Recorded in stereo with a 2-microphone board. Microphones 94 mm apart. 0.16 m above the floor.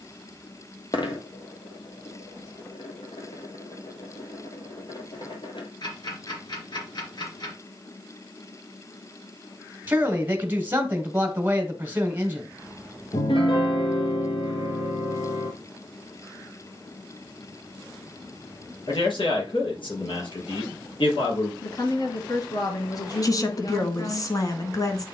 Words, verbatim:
Surely they could do something to block the way of the pursuing engine. I dare say I could, said the Master Thief, if I were... The coming of the first Robin was a... She shut the bureau with a slam and glanced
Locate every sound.
0.9 s a dropped coin: 65° left (ahead or behind), 1.3 m
5.8 s ticking: 55° left (ahead or behind), 3 m
9.9 s a man speaking: 20° right (ahead or behind), 1.6 m
13.1 s a piano: 70° left (ahead or behind), 1.6 m
18.9 s a man speaking: 65° left (ahead or behind), 4 m
21.6 s a woman speaking: 45° left (ahead or behind), 2 m
23.2 s a woman speaking: 40° left (ahead or behind), 1.4 m